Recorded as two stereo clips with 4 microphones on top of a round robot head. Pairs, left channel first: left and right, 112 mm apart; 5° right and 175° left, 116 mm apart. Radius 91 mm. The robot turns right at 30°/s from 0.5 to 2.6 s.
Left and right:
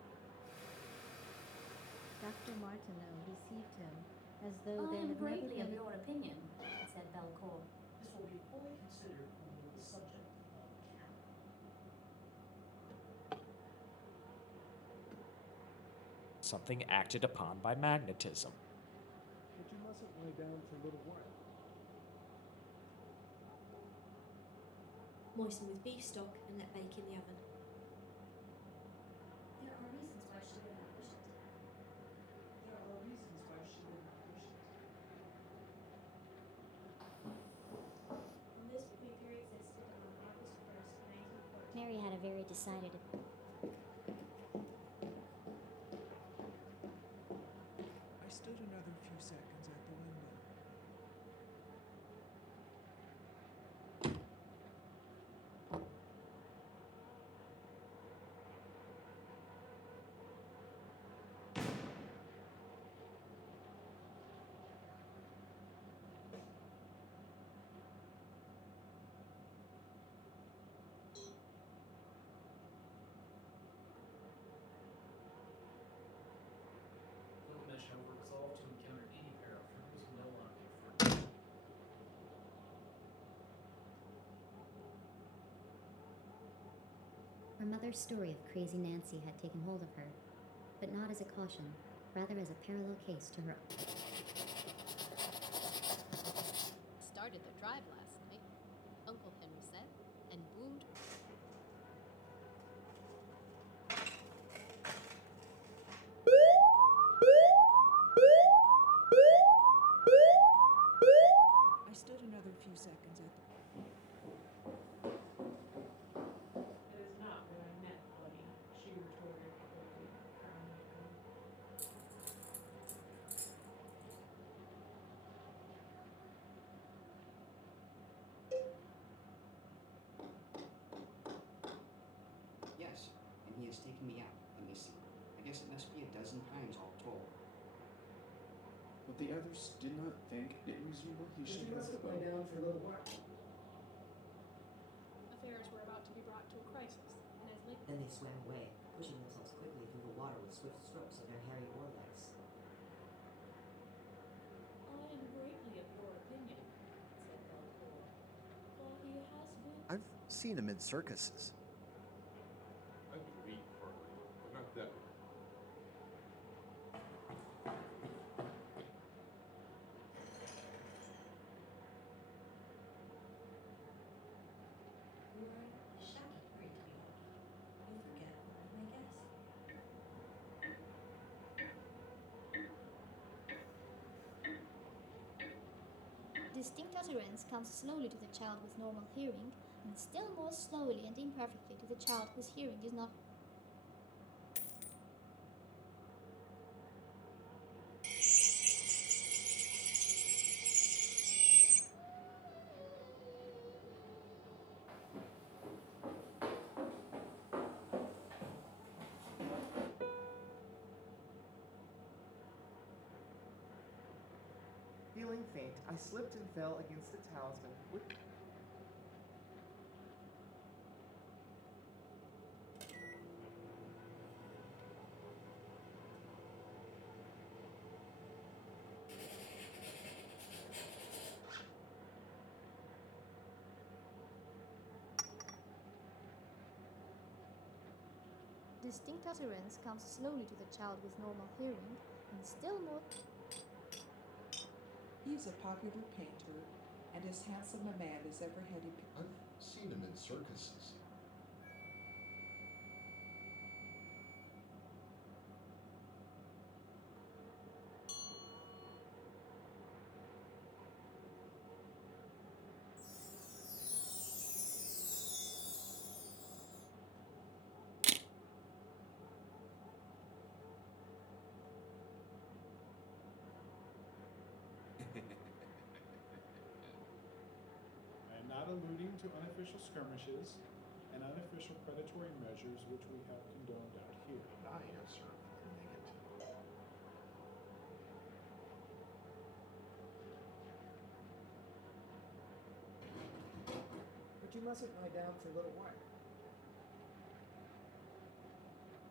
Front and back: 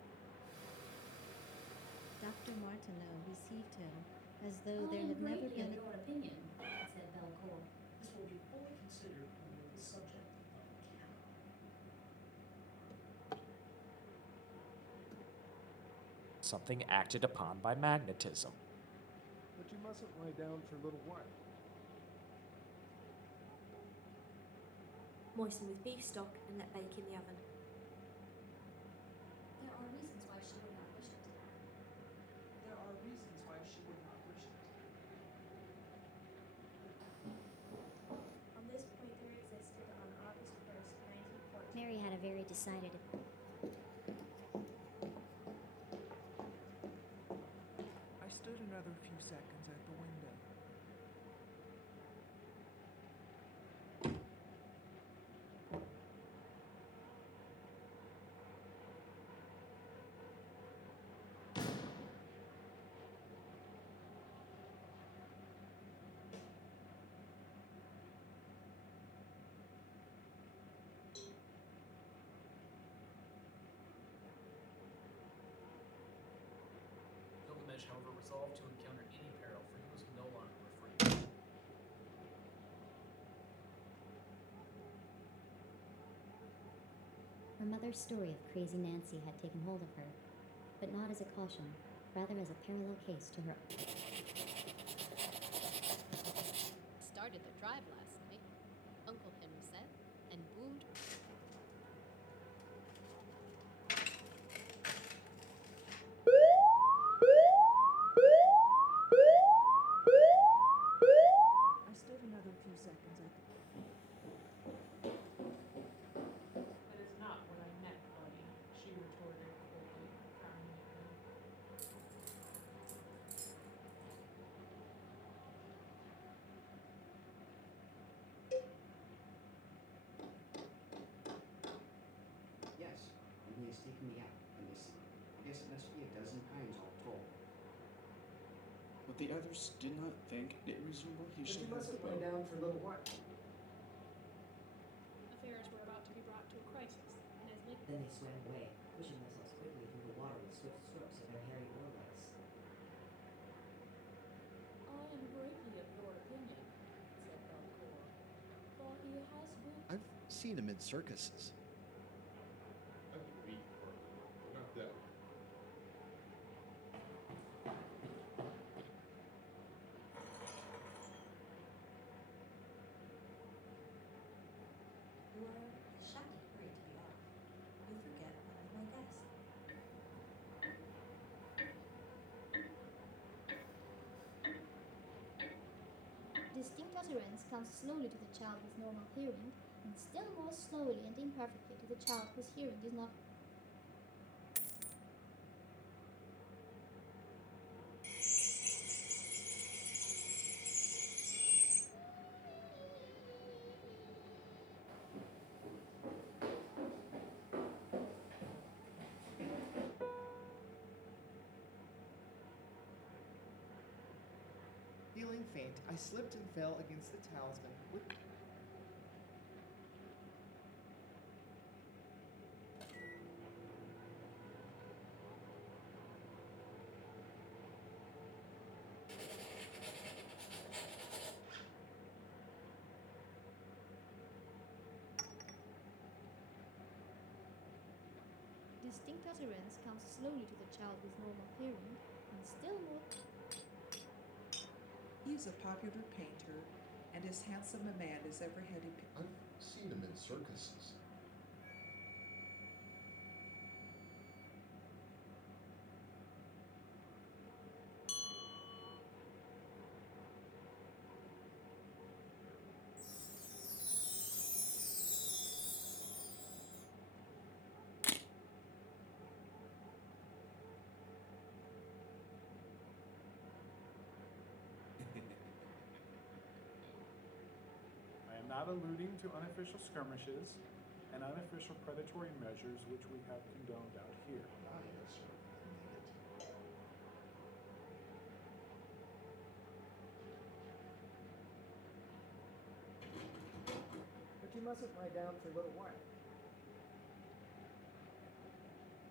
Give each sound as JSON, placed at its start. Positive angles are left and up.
{"t": 2.2, "sound": "a woman speaking", "azimuth_deg": -5, "distance_m": 0.7}
{"t": 4.8, "sound": "a woman speaking", "azimuth_deg": -160, "distance_m": 6.5}
{"t": 6.6, "sound": "a cat meowing", "azimuth_deg": 115, "distance_m": 0.9}
{"t": 8.0, "sound": "a man speaking", "azimuth_deg": 5, "distance_m": 9.5}
{"t": 12.9, "sound": "a drawer", "azimuth_deg": -15, "distance_m": 0.9}
{"t": 16.4, "sound": "a man speaking", "azimuth_deg": 125, "distance_m": 0.8}
{"t": 19.6, "sound": "a man speaking", "azimuth_deg": 75, "distance_m": 0.7}
{"t": 25.4, "sound": "a woman speaking", "azimuth_deg": 100, "distance_m": 3.0}
{"t": 29.6, "sound": "a woman speaking", "azimuth_deg": 45, "distance_m": 9.0}
{"t": 32.6, "sound": "a woman speaking", "azimuth_deg": 70, "distance_m": 6.0}
{"t": 37.0, "sound": "footsteps", "azimuth_deg": 170, "distance_m": 3.0}
{"t": 38.5, "sound": "a woman speaking", "azimuth_deg": 60, "distance_m": 8.0}
{"t": 41.7, "sound": "a woman speaking", "azimuth_deg": -40, "distance_m": 0.8}
{"t": 43.1, "sound": "running footsteps", "azimuth_deg": -55, "distance_m": 1.6}
{"t": 48.2, "sound": "a woman speaking", "azimuth_deg": 70, "distance_m": 1.0}
{"t": 54.0, "sound": "a door slam", "azimuth_deg": -125, "distance_m": 1.2}
{"t": 55.7, "sound": "knocking", "azimuth_deg": -135, "distance_m": 1.3}
{"t": 61.5, "sound": "an explosion", "azimuth_deg": 5, "distance_m": 0.9}
{"t": 66.3, "sound": "a snare drum", "azimuth_deg": 10, "distance_m": 3.5}
{"t": 71.2, "sound": "a cowbell", "azimuth_deg": 30, "distance_m": 6.0}
{"t": 77.4, "sound": "a man speaking", "azimuth_deg": 85, "distance_m": 8.0}
{"t": 81.0, "sound": "a door slam", "azimuth_deg": 145, "distance_m": 2.0}
{"t": 87.6, "sound": "a woman speaking", "azimuth_deg": -60, "distance_m": 1.2}
{"t": 93.7, "sound": "writing", "azimuth_deg": 140, "distance_m": 1.0}
{"t": 97.0, "sound": "a woman speaking", "azimuth_deg": 135, "distance_m": 0.8}
{"t": 101.0, "sound": "dishes clattering", "azimuth_deg": -15, "distance_m": 1.3}
{"t": 106.3, "sound": "an alarm", "azimuth_deg": -105, "distance_m": 1.2}
{"t": 111.9, "sound": "a woman speaking", "azimuth_deg": -115, "distance_m": 0.8}
{"t": 113.5, "sound": "footsteps", "azimuth_deg": 10, "distance_m": 1.8}
{"t": 116.9, "sound": "a woman speaking", "azimuth_deg": 40, "distance_m": 7.5}
{"t": 121.8, "sound": "keys jangling", "azimuth_deg": -160, "distance_m": 5.5}
{"t": 128.5, "sound": "a cowbell", "azimuth_deg": -20, "distance_m": 3.5}
{"t": 130.2, "sound": "a thud", "azimuth_deg": -10, "distance_m": 5.5}
{"t": 132.8, "sound": "a man speaking", "azimuth_deg": -130, "distance_m": 3.5}
{"t": 139.1, "sound": "a man speaking", "azimuth_deg": 30, "distance_m": 2.5}
{"t": 141.5, "sound": "a man speaking", "azimuth_deg": 85, "distance_m": 5.0}
{"t": 143.1, "sound": "a snare drum", "azimuth_deg": 15, "distance_m": 10.0}
{"t": 145.3, "sound": "a woman speaking", "azimuth_deg": 140, "distance_m": 4.0}
{"t": 147.9, "sound": "a man speaking", "azimuth_deg": -135, "distance_m": 5.0}
{"t": 154.9, "sound": "a woman speaking", "azimuth_deg": 120, "distance_m": 4.0}
{"t": 159.9, "sound": "a man speaking", "azimuth_deg": -160, "distance_m": 0.6}
{"t": 163.1, "sound": "a man speaking", "azimuth_deg": 160, "distance_m": 7.5}
{"t": 166.9, "sound": "footsteps", "azimuth_deg": 155, "distance_m": 7.0}
{"t": 170.1, "sound": "a rattle", "azimuth_deg": 65, "distance_m": 4.5}
{"t": 175.3, "sound": "a woman speaking", "azimuth_deg": 55, "distance_m": 6.5}
{"t": 179.7, "sound": "ticking", "azimuth_deg": 40, "distance_m": 3.5}
{"t": 186.5, "sound": "a woman speaking", "azimuth_deg": -125, "distance_m": 2.0}
{"t": 192.1, "sound": "a bell", "azimuth_deg": 145, "distance_m": 8.0}
{"t": 194.6, "sound": "a dropped coin", "azimuth_deg": 85, "distance_m": 1.2}
{"t": 198.0, "sound": "a drill", "azimuth_deg": -80, "distance_m": 1.2}
{"t": 201.9, "sound": "singing", "azimuth_deg": 20, "distance_m": 5.5}
{"t": 204.9, "sound": "footsteps", "azimuth_deg": -170, "distance_m": 6.5}
{"t": 210.0, "sound": "a piano", "azimuth_deg": -105, "distance_m": 0.6}
{"t": 215.2, "sound": "a man speaking", "azimuth_deg": -15, "distance_m": 1.9}
{"t": 218.1, "sound": "tapping", "azimuth_deg": 65, "distance_m": 4.0}
{"t": 222.8, "sound": "a microwave", "azimuth_deg": -90, "distance_m": 2.5}
{"t": 229.1, "sound": "writing", "azimuth_deg": 75, "distance_m": 6.5}
{"t": 231.4, "sound": "a zipper", "azimuth_deg": -145, "distance_m": 6.0}
{"t": 235.2, "sound": "a clink", "azimuth_deg": -145, "distance_m": 0.9}
{"t": 238.8, "sound": "a woman speaking", "azimuth_deg": -150, "distance_m": 0.7}
{"t": 243.1, "sound": "hammering", "azimuth_deg": 55, "distance_m": 8.0}
{"t": 245.2, "sound": "a woman speaking", "azimuth_deg": -30, "distance_m": 2.0}
{"t": 249.2, "sound": "a man speaking", "azimuth_deg": 125, "distance_m": 6.5}
{"t": 251.6, "sound": "a flute", "azimuth_deg": 145, "distance_m": 6.0}
{"t": 258.1, "sound": "a bell", "azimuth_deg": 30, "distance_m": 1.4}
{"t": 263.0, "sound": "a chime", "azimuth_deg": 45, "distance_m": 9.0}
{"t": 268.0, "sound": "a camera shutter", "azimuth_deg": -80, "distance_m": 0.7}
{"t": 275.0, "sound": "laughter", "azimuth_deg": 175, "distance_m": 4.0}
{"t": 278.3, "sound": "a man speaking", "azimuth_deg": 65, "distance_m": 2.5}
{"t": 284.6, "sound": "a man speaking", "azimuth_deg": -170, "distance_m": 6.5}
{"t": 286.4, "sound": "a cowbell", "azimuth_deg": 15, "distance_m": 3.5}
{"t": 293.0, "sound": "a rattle", "azimuth_deg": 30, "distance_m": 8.0}
{"t": 294.4, "sound": "a man speaking", "azimuth_deg": -95, "distance_m": 2.0}